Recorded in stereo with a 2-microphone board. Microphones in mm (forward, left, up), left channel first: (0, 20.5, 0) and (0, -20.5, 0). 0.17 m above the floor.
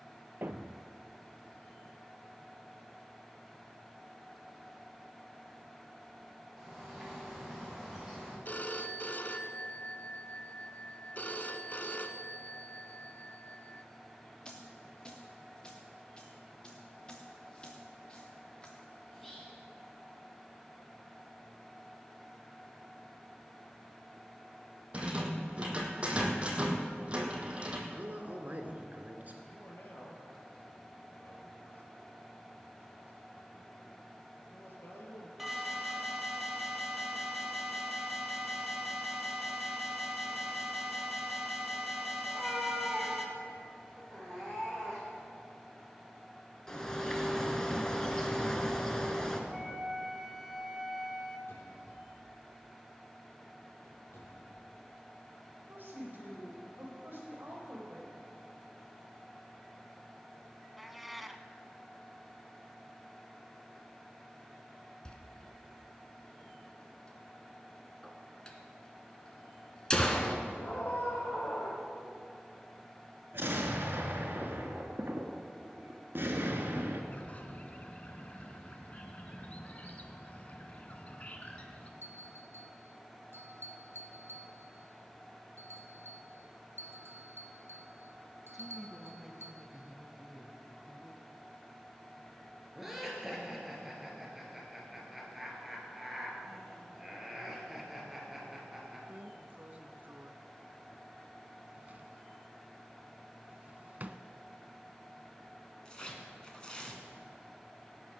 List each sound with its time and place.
0.4 s a thud: 50° right (ahead or behind), 0.7 m
6.6 s a bird: 5° right (ahead or behind), 6.5 m
8.4 s a phone ringing: 40° left (ahead or behind), 0.8 m
14.4 s a dropped coin: 20° left (ahead or behind), 2 m
19.1 s whispering: 5° left (ahead or behind), 6.5 m
24.9 s a rattle: 25° right (ahead or behind), 2 m
27.9 s a man speaking: 40° right (ahead or behind), 2 m
29.5 s a man speaking: 60° left (ahead or behind), 3.5 m
35.4 s an alarm: centre (ahead or behind), 2.5 m
42.2 s a cat meowing: 10° left (ahead or behind), 5 m
46.7 s a bird: 15° left (ahead or behind), 1.9 m
49.5 s a flute: 5° right (ahead or behind), 1.3 m
51.5 s a cupboard door: 75° left (ahead or behind), 4.5 m
55.7 s a woman speaking: 45° right (ahead or behind), 5.5 m
60.8 s a cat meowing: centre (ahead or behind), 0.8 m
65.0 s a door slam: 20° left (ahead or behind), 1.6 m
70.6 s a scream: 50° left (ahead or behind), 3.5 m
73.3 s an explosion: 55° right (ahead or behind), 1.9 m
77.1 s a bird: 35° left (ahead or behind), 1.4 m
82.0 s a bell: 70° right (ahead or behind), 1.3 m
88.5 s a woman speaking: centre (ahead or behind), 1.2 m
92.8 s laughter: 5° right (ahead or behind), 3 m
99.1 s a drawer: 40° right (ahead or behind), 0.6 m
105.8 s tearing paper: 20° left (ahead or behind), 2 m